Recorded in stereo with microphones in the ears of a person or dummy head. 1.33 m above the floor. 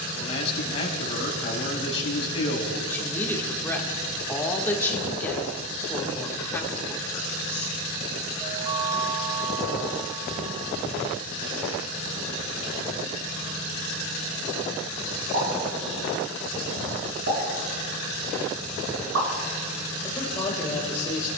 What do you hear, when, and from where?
0.1 s a man speaking: 35° left (ahead or behind), 4 m
2.9 s a woman speaking: 15° left (ahead or behind), 1.5 m
8.4 s a chime: 25° right (ahead or behind), 1.9 m
15.3 s a pop: 80° right, 6 m
20.0 s a man speaking: 20° left (ahead or behind), 1.7 m